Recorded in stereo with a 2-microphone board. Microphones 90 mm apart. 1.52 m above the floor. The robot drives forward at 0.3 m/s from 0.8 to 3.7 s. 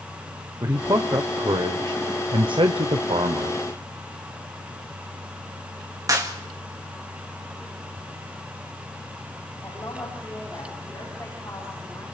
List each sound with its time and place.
0.6 s a man speaking: 45° right (ahead or behind), 1.1 m; by 3.6 s 70° right (ahead or behind), 0.8 m
6.1 s a clap: 40° right (ahead or behind), 2 m
9.6 s a woman speaking: 30° left (ahead or behind), 8 m